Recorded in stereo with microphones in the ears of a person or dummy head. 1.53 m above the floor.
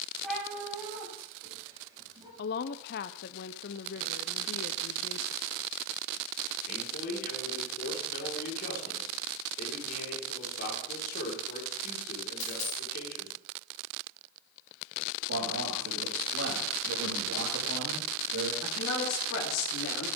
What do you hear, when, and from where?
0.2 s a cat meowing: centre (ahead or behind), 4.5 m; by 2.3 s 25° right (ahead or behind), 5 m
2.4 s a woman speaking: 55° left (ahead or behind), 0.5 m
6.7 s a man speaking: 50° left (ahead or behind), 4.5 m
12.4 s a dropped coin: 45° left (ahead or behind), 4 m
15.3 s a man speaking: 80° right, 5.5 m
18.6 s a man speaking: 80° left, 4 m